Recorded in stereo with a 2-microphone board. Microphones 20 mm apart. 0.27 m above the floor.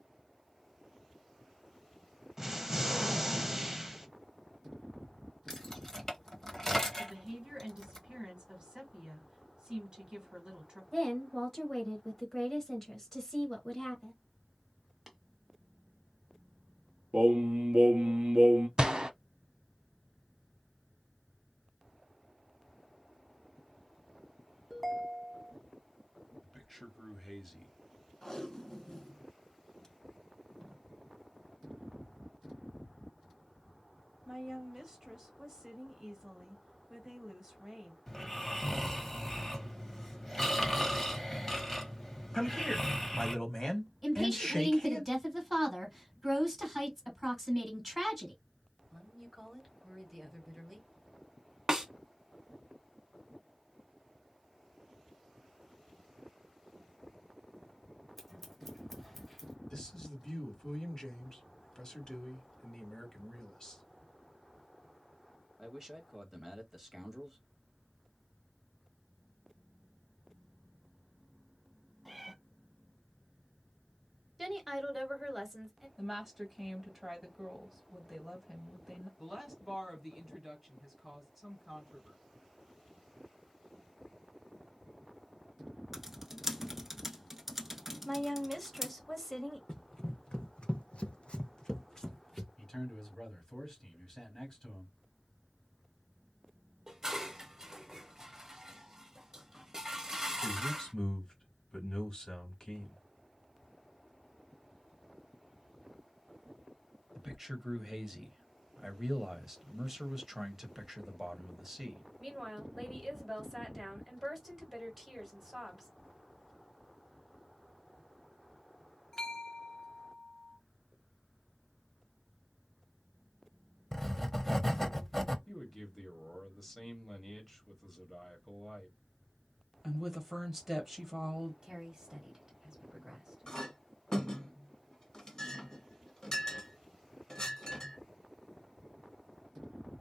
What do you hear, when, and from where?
2.4 s an explosion: 15° right (ahead or behind), 0.6 m
5.5 s keys jangling: 25° left (ahead or behind), 0.8 m
7.0 s a woman speaking: 40° right (ahead or behind), 1.6 m
10.9 s a woman speaking: 15° left (ahead or behind), 0.9 m
15.1 s tapping: centre (ahead or behind), 1.2 m
17.1 s singing: 55° right (ahead or behind), 0.7 m
18.8 s a gunshot: 45° right (ahead or behind), 0.5 m
24.7 s a ringtone: 15° left (ahead or behind), 0.7 m
26.4 s a man speaking: 15° left (ahead or behind), 1.1 m
28.2 s tape being pulled: 25° left (ahead or behind), 0.7 m
34.2 s a woman speaking: 20° right (ahead or behind), 1.3 m
38.1 s snoring: 15° left (ahead or behind), 1.1 m
42.4 s a man speaking: 40° left (ahead or behind), 1.4 m
44.0 s a woman speaking: 5° left (ahead or behind), 1.9 m
48.9 s a woman speaking: 5° left (ahead or behind), 1.7 m
51.7 s a snare drum: 25° right (ahead or behind), 0.8 m
58.2 s scissors: 10° left (ahead or behind), 1.6 m
59.7 s a man speaking: 40° left (ahead or behind), 1.2 m
65.6 s a man speaking: 10° right (ahead or behind), 1.2 m
72.0 s a cat meowing: 5° right (ahead or behind), 1.6 m
74.4 s a woman speaking: centre (ahead or behind), 1.1 m
76.0 s a woman speaking: centre (ahead or behind), 1.9 m
79.2 s a woman speaking: 5° right (ahead or behind), 1.9 m
85.9 s typing on a keyboard: 15° right (ahead or behind), 0.7 m
88.0 s a woman speaking: 20° left (ahead or behind), 0.9 m
89.7 s running footsteps: 30° left (ahead or behind), 1.0 m; by 92.5 s 20° left (ahead or behind), 1.0 m
92.6 s a man speaking: 40° left (ahead or behind), 1.9 m
96.9 s dishes clattering: 20° right (ahead or behind), 0.6 m
100.4 s a man speaking: 40° left (ahead or behind), 1.4 m
107.2 s a man speaking: 15° right (ahead or behind), 0.9 m
112.2 s a woman speaking: 5° right (ahead or behind), 1.9 m
119.1 s a bell: 45° left (ahead or behind), 0.6 m
123.9 s writing: 20° left (ahead or behind), 0.5 m
125.5 s a man speaking: 15° left (ahead or behind), 0.9 m
129.8 s a woman speaking: 10° right (ahead or behind), 1.2 m
131.6 s a woman speaking: 20° right (ahead or behind), 1.1 m
133.5 s a clink: 35° left (ahead or behind), 1.2 m